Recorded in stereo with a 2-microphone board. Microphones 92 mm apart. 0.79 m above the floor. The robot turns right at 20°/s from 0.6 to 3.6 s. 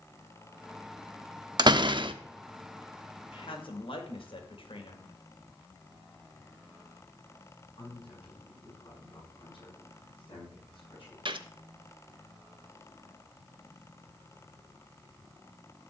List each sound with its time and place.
1.6 s a door slam: 55° right (ahead or behind), 0.7 m; by 2.1 s 65° right (ahead or behind), 0.7 m
3.3 s a woman speaking: 80° left, 2.5 m; by 5.1 s 75° left (ahead or behind), 2.5 m
7.8 s a man speaking: 70° left (ahead or behind), 7 m
11.2 s a gunshot: 65° right (ahead or behind), 0.8 m